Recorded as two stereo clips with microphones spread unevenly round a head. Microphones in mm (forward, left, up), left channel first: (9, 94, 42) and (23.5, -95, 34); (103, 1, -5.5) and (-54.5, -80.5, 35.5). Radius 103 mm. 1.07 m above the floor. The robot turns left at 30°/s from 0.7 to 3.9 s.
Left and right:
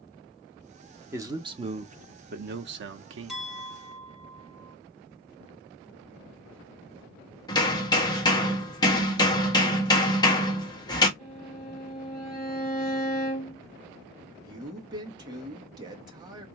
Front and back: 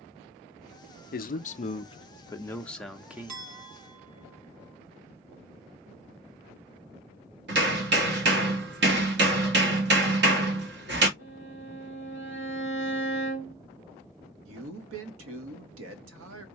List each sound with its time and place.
1.1 s a man speaking: 10° right, 0.7 m; by 3.4 s 80° right, 0.7 m
3.3 s a clink: 175° right, 1.5 m; by 4.8 s 170° left, 1.5 m
7.5 s hammering: 165° left, 1.2 m
11.2 s a violin: 175° right, 2.5 m
14.4 s a man speaking: 155° right, 1.0 m